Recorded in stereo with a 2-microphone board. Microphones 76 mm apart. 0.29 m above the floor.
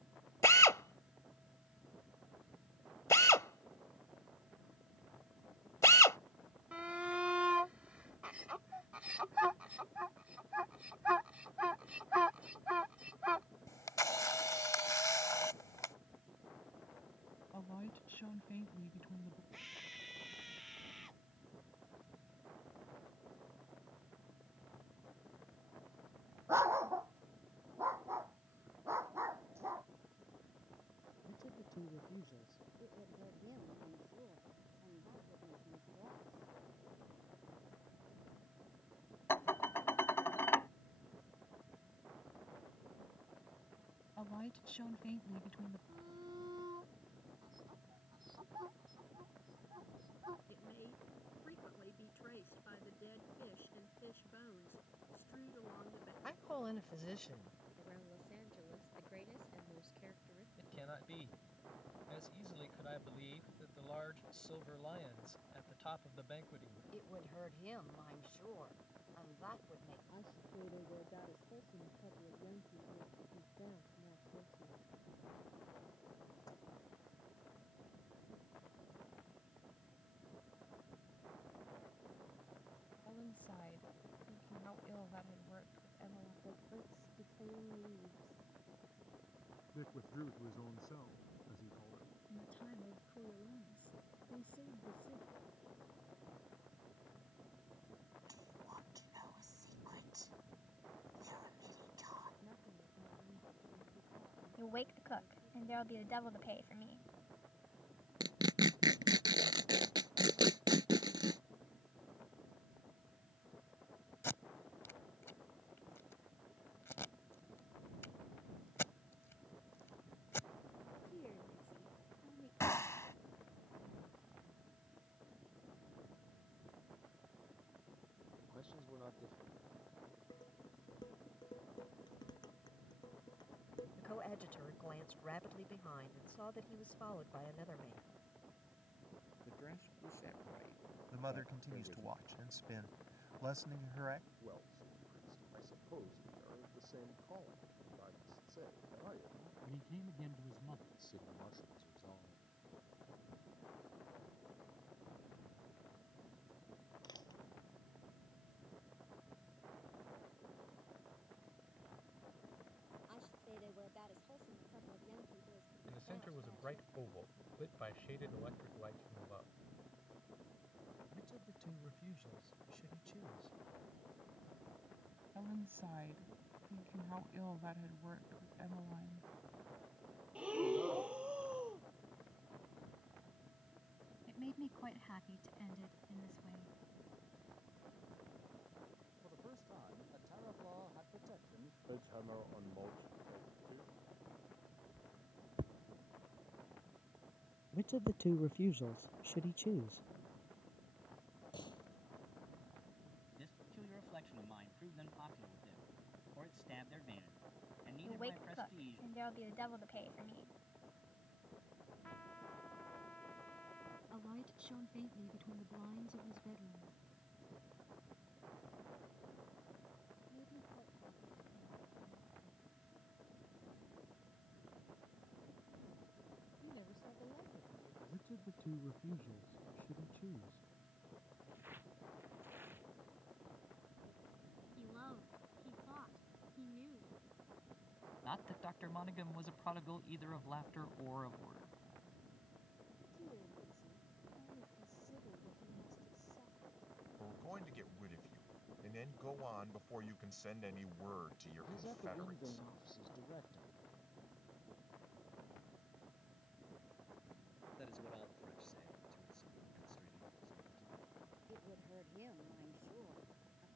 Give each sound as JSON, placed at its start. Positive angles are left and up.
{"t": 0.4, "sound": "a drill", "side_deg": 40}
{"t": 6.7, "sound": "a shout", "side_deg": -15}
{"t": 13.7, "sound": "a camera shutter", "side_deg": 45}
{"t": 17.5, "sound": "a woman speaking", "side_deg": 25}
{"t": 19.5, "sound": "a scream", "side_deg": 0}
{"t": 26.5, "sound": "a dog barking", "side_deg": -35}
{"t": 31.2, "sound": "a man speaking", "side_deg": 55}
{"t": 32.8, "sound": "a woman speaking", "side_deg": -55}
{"t": 39.3, "sound": "dishes clattering", "side_deg": 35}
{"t": 44.2, "sound": "a woman speaking", "side_deg": 15}
{"t": 45.9, "sound": "a shout", "side_deg": -65}
{"t": 50.5, "sound": "a woman speaking", "side_deg": 30}
{"t": 56.2, "sound": "a woman speaking", "side_deg": 5}
{"t": 57.8, "sound": "a woman speaking", "side_deg": -10}
{"t": 60.6, "sound": "a man speaking", "side_deg": 10}
{"t": 66.9, "sound": "a woman speaking", "side_deg": 15}
{"t": 70.1, "sound": "a woman speaking", "side_deg": 65}
{"t": 76.5, "sound": "a microwave", "side_deg": 50}
{"t": 83.0, "sound": "a woman speaking", "side_deg": 20}
{"t": 86.4, "sound": "a woman speaking", "side_deg": 5}
{"t": 89.7, "sound": "a man speaking", "side_deg": 55}
{"t": 92.3, "sound": "a woman speaking", "side_deg": 20}
{"t": 98.3, "sound": "whispering", "side_deg": -55}
{"t": 102.4, "sound": "a woman speaking", "side_deg": -35}
{"t": 104.6, "sound": "a woman speaking", "side_deg": 30}
{"t": 108.2, "sound": "tearing paper", "side_deg": -70}
{"t": 114.2, "sound": "tape being pulled", "side_deg": 35}
{"t": 121.1, "sound": "a woman speaking", "side_deg": 20}
{"t": 122.6, "sound": "a gunshot", "side_deg": 40}
{"t": 128.4, "sound": "a man speaking", "side_deg": -15}
{"t": 130.3, "sound": "dishes clattering", "side_deg": 70}
{"t": 134.0, "sound": "a woman speaking", "side_deg": 20}
{"t": 139.4, "sound": "a man speaking", "side_deg": 40}
{"t": 141.1, "sound": "a man speaking", "side_deg": -45}
{"t": 144.4, "sound": "a man speaking", "side_deg": -55}
{"t": 149.6, "sound": "a man speaking", "side_deg": -5}
{"t": 150.9, "sound": "a man speaking", "side_deg": 75}
{"t": 157.0, "sound": "crushing", "side_deg": 65}
{"t": 163.1, "sound": "a woman speaking", "side_deg": -10}
{"t": 165.9, "sound": "a man speaking", "side_deg": 20}
{"t": 171.1, "sound": "a man speaking", "side_deg": 10}
{"t": 175.3, "sound": "a woman speaking", "side_deg": -30}
{"t": 180.3, "sound": "breathing", "side_deg": -15}
{"t": 184.3, "sound": "a woman speaking", "side_deg": 10}
{"t": 189.2, "sound": "a man speaking", "side_deg": -55}
{"t": 191.9, "sound": "hammering", "side_deg": -85}
{"t": 197.7, "sound": "a man speaking", "side_deg": 30}
{"t": 201.5, "sound": "a door slam", "side_deg": 80}
{"t": 203.4, "sound": "a man speaking", "side_deg": -10}
{"t": 208.0, "sound": "a woman speaking", "side_deg": 25}
{"t": 212.0, "sound": "a trumpet", "side_deg": 15}
{"t": 214.1, "sound": "a woman speaking", "side_deg": -15}
{"t": 220.2, "sound": "a woman speaking", "side_deg": 80}
{"t": 226.6, "sound": "a woman speaking", "side_deg": 70}
{"t": 228.1, "sound": "a man speaking", "side_deg": 20}
{"t": 231.5, "sound": "tearing paper", "side_deg": -30}
{"t": 234.8, "sound": "a woman speaking", "side_deg": -15}
{"t": 238.2, "sound": "a man speaking", "side_deg": 15}
{"t": 243.1, "sound": "a woman speaking", "side_deg": 50}
{"t": 247.2, "sound": "a man speaking", "side_deg": 0}
{"t": 251.6, "sound": "a man speaking", "side_deg": 85}
{"t": 257.8, "sound": "a man speaking", "side_deg": 10}
{"t": 261.5, "sound": "a woman speaking", "side_deg": -35}